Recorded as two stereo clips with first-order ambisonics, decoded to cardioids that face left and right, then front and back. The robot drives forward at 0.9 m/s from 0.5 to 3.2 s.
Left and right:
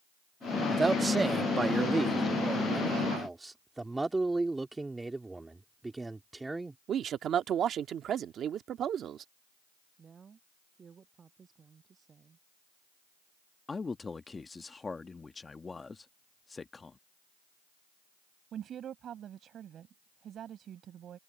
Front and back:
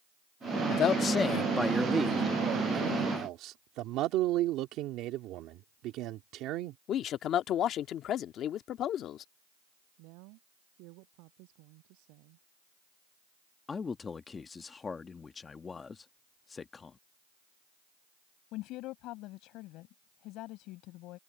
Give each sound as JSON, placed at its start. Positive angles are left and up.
{"t": 0.7, "sound": "a man speaking", "azimuth_deg": -15}
{"t": 6.9, "sound": "a man speaking", "azimuth_deg": -40}
{"t": 10.0, "sound": "a woman speaking", "azimuth_deg": -160}
{"t": 13.7, "sound": "a man speaking", "azimuth_deg": 40}
{"t": 18.5, "sound": "a woman speaking", "azimuth_deg": -35}